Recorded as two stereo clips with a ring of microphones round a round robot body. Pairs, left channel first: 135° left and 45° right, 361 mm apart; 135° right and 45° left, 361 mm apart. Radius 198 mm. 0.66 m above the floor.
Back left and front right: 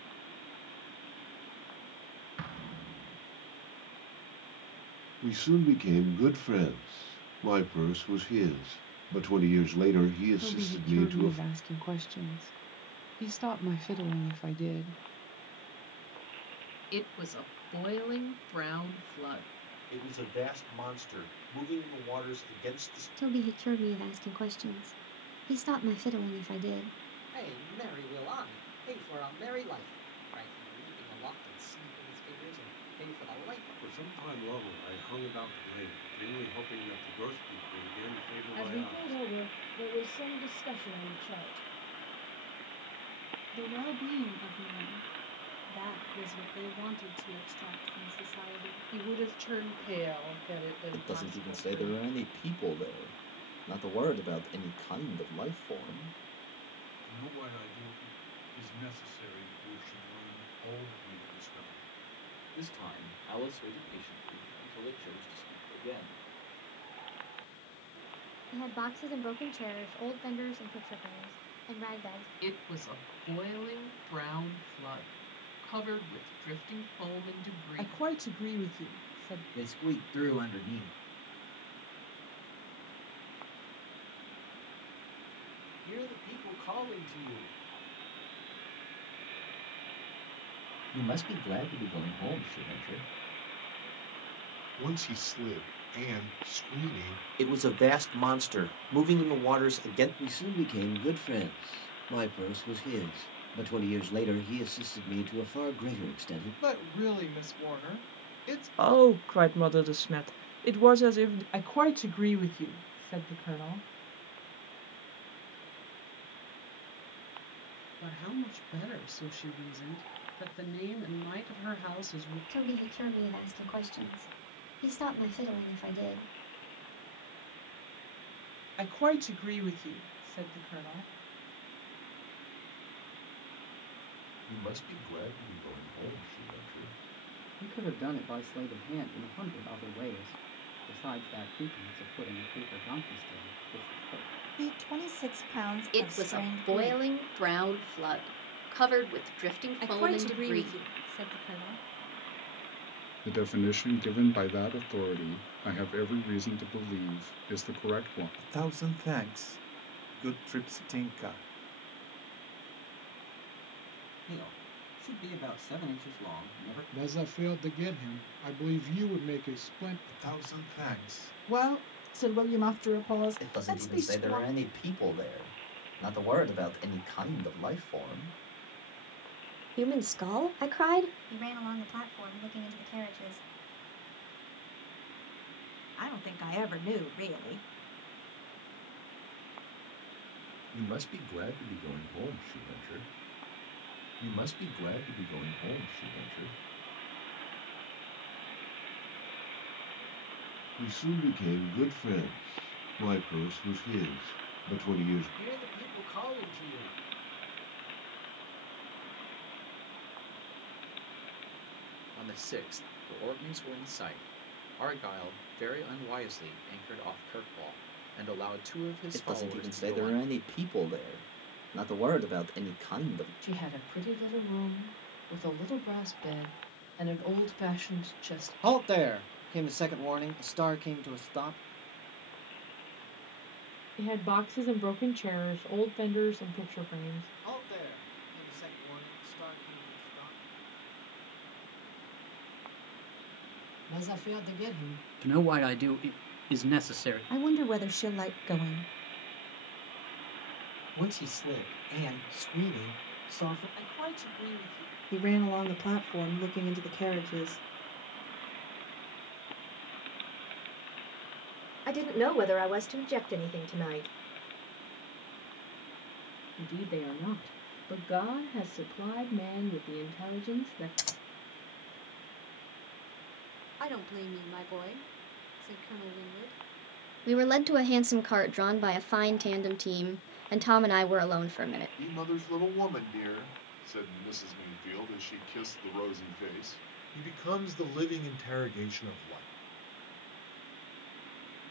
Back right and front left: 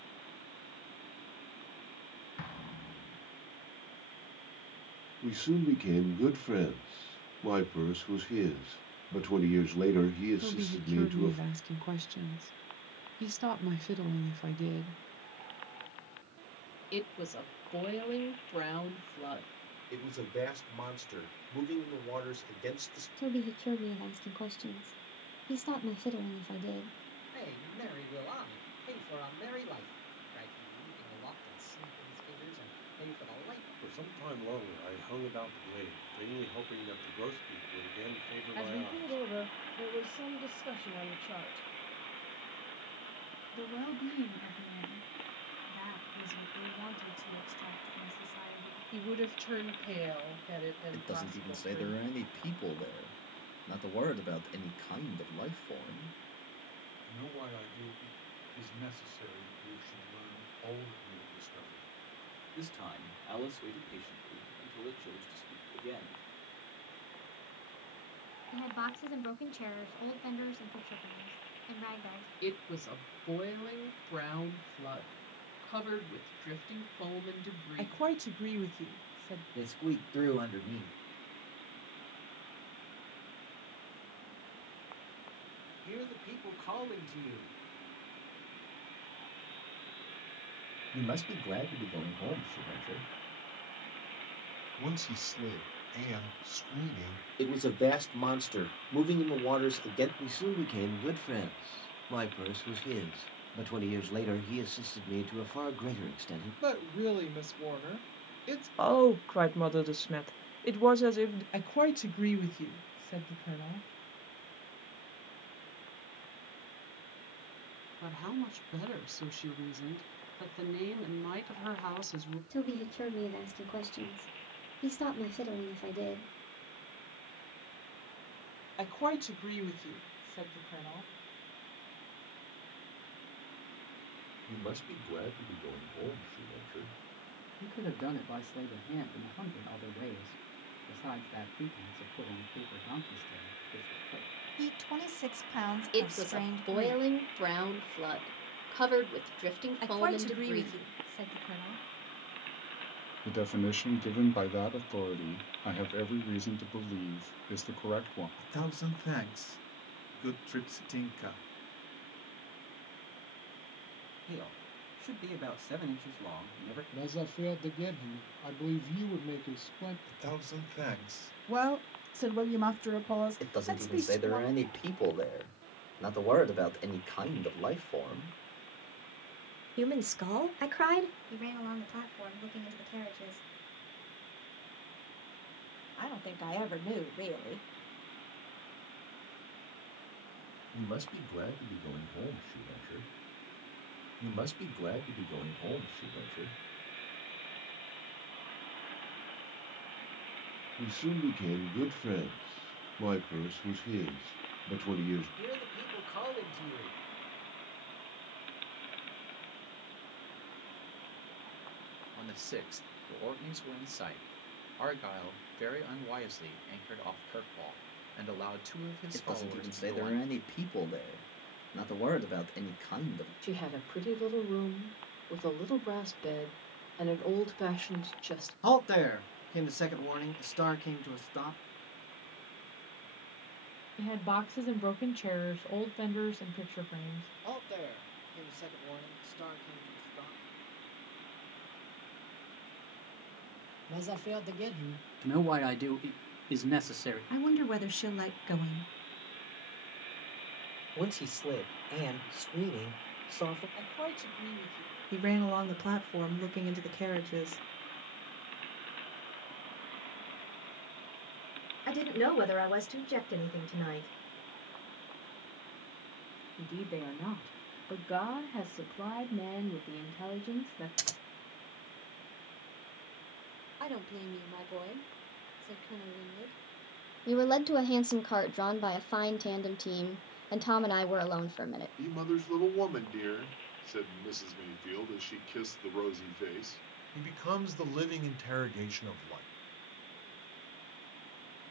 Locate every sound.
2.4 s an explosion: 100° right, 0.6 m
5.2 s a man speaking: 40° right, 0.8 m
10.4 s a woman speaking: 50° left, 0.6 m
16.9 s a woman speaking: 160° left, 0.8 m
19.9 s a man speaking: 140° left, 2 m
23.2 s a woman speaking: 70° right, 0.6 m
27.3 s a man speaking: 90° right, 1.3 m
33.8 s a man speaking: 115° left, 1.5 m
38.5 s a woman speaking: 125° left, 0.6 m
43.5 s a woman speaking: 115° right, 0.9 m
48.9 s a woman speaking: straight ahead, 1.1 m
50.9 s a man speaking: 170° right, 0.7 m
57.0 s a man speaking: 120° left, 1.9 m
62.5 s a man speaking: 135° left, 1.5 m
68.5 s a woman speaking: 150° right, 0.7 m
72.4 s a woman speaking: 165° left, 1.4 m
77.8 s a woman speaking: 75° left, 0.6 m
79.5 s a man speaking: 140° left, 1.3 m
85.8 s a man speaking: 110° left, 1.8 m
90.9 s a man speaking: 125° left, 2.0 m
94.8 s a man speaking: 35° right, 1.3 m
97.4 s a man speaking: 60° right, 0.9 m
100.2 s a man speaking: 145° left, 1.1 m
106.6 s a woman speaking: 120° left, 0.9 m
108.8 s a woman speaking: 50° right, 0.5 m
111.5 s a woman speaking: 145° right, 0.8 m
118.0 s a woman speaking: 85° left, 1.2 m
122.5 s a woman speaking: 150° left, 1.8 m
128.8 s a woman speaking: 70° right, 1.3 m
134.5 s a man speaking: 140° left, 1.9 m
137.6 s a man speaking: 145° right, 0.9 m
144.6 s a woman speaking: 35° left, 0.9 m
145.9 s a woman speaking: 25° right, 1.0 m
149.8 s a woman speaking: 5° left, 0.8 m
153.2 s a man speaking: 170° left, 0.5 m
158.4 s a man speaking: 125° right, 0.7 m
164.3 s a man speaking: 95° left, 1.6 m
166.9 s a man speaking: 70° right, 0.7 m
170.1 s a man speaking: 115° left, 1.5 m
171.5 s a woman speaking: 130° left, 0.9 m
173.4 s a man speaking: 140° left, 1.7 m
179.8 s a woman speaking: 20° left, 0.8 m
181.3 s a woman speaking: 15° right, 1.3 m
186.0 s a woman speaking: 155° left, 0.7 m
190.7 s a man speaking: 90° right, 1.3 m
194.2 s a man speaking: 115° left, 1.9 m
200.8 s a man speaking: 130° left, 0.6 m
205.4 s a man speaking: 100° left, 1.9 m
212.2 s a man speaking: straight ahead, 0.9 m
219.1 s a man speaking: 100° right, 0.7 m
223.4 s a woman speaking: 140° left, 1.7 m
228.6 s a man speaking: 110° right, 0.9 m
234.0 s a woman speaking: straight behind, 0.8 m
237.4 s a man speaking: 105° left, 1.6 m
243.9 s a man speaking: 115° left, 1.8 m
245.2 s a man speaking: 30° right, 0.6 m
247.3 s a woman speaking: 150° right, 0.7 m
250.9 s a man speaking: 130° left, 1.7 m
253.8 s a woman speaking: 150° left, 1.5 m
255.1 s a woman speaking: 80° left, 0.9 m
261.9 s a woman speaking: 140° right, 1.2 m
266.6 s a woman speaking: 145° left, 1.0 m
271.0 s scissors: 100° left, 0.8 m
273.8 s a woman speaking: 25° right, 1.0 m
277.3 s a woman speaking: 70° right, 0.5 m
282.0 s a man speaking: 135° left, 1.7 m
287.1 s a man speaking: 85° left, 1.0 m